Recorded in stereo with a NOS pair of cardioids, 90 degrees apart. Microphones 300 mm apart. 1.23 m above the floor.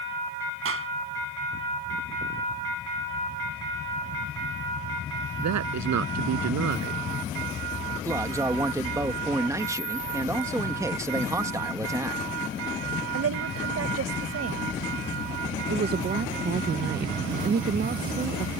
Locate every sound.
0.7 s a clap: 45° right
5.4 s a woman speaking: 60° right
8.1 s a man speaking: 10° right
13.1 s a woman speaking: 50° right
15.7 s a woman speaking: 35° right